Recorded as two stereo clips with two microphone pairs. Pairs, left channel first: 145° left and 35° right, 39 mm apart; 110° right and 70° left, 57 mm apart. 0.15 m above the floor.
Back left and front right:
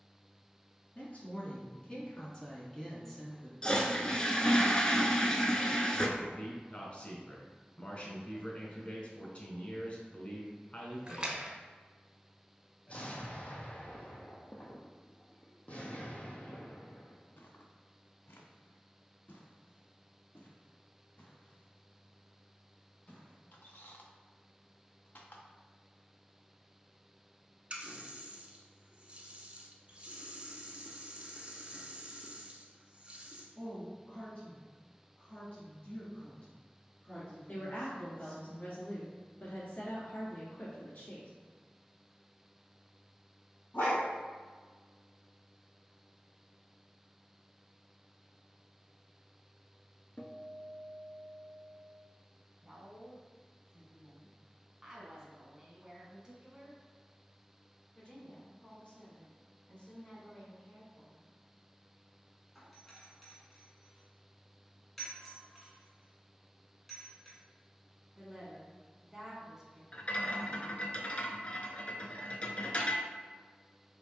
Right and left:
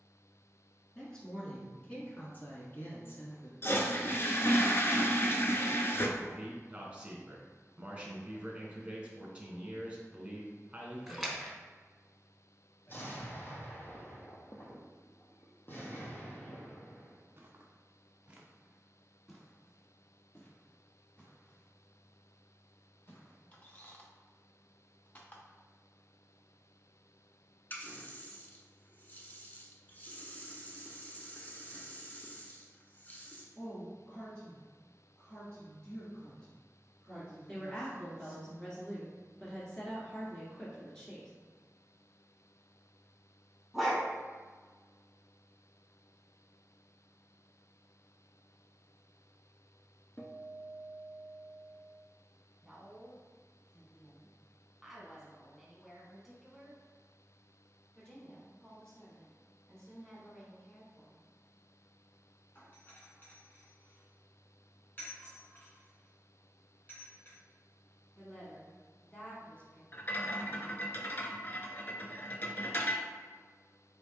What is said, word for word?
Next morning King Kansai again sent for the Complete top secret. Martian fever incubates fourteen years, believed highly fatal. Oh, Carton, Carton, dear Carton, cried Lady They were Lucy affable fellows and resolute, but had set out hardly equipped for the chase. No, said the other. I wasn't going anywhere in particular. Virginia called a servant and soon had Lorraine cared for. Her letter, that was pretty.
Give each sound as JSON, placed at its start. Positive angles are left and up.
{"t": 0.9, "sound": "a woman speaking", "azimuth_deg": 175, "distance_m": 1.8}
{"t": 3.6, "sound": "a toilet flushing", "azimuth_deg": -150, "distance_m": 0.6}
{"t": 6.2, "sound": "a man speaking", "azimuth_deg": 125, "distance_m": 1.2}
{"t": 11.1, "sound": "a splash", "azimuth_deg": -10, "distance_m": 0.8}
{"t": 12.9, "sound": "an explosion", "azimuth_deg": -160, "distance_m": 1.1}
{"t": 17.4, "sound": "footsteps", "azimuth_deg": 120, "distance_m": 1.5}
{"t": 23.5, "sound": "a squeak", "azimuth_deg": -175, "distance_m": 1.1}
{"t": 27.7, "sound": "a running tap", "azimuth_deg": -75, "distance_m": 0.9}
{"t": 33.5, "sound": "a woman speaking", "azimuth_deg": 180, "distance_m": 2.0}
{"t": 37.5, "sound": "a woman speaking", "azimuth_deg": 175, "distance_m": 1.8}
{"t": 43.7, "sound": "a dog barking", "azimuth_deg": 160, "distance_m": 1.9}
{"t": 50.2, "sound": "a guitar", "azimuth_deg": -165, "distance_m": 0.7}
{"t": 52.6, "sound": "a woman speaking", "azimuth_deg": -5, "distance_m": 1.0}
{"t": 58.0, "sound": "a woman speaking", "azimuth_deg": 175, "distance_m": 1.8}
{"t": 62.5, "sound": "a doorbell", "azimuth_deg": -135, "distance_m": 1.7}
{"t": 68.2, "sound": "a woman speaking", "azimuth_deg": -100, "distance_m": 1.1}
{"t": 69.9, "sound": "a rattle", "azimuth_deg": -160, "distance_m": 0.5}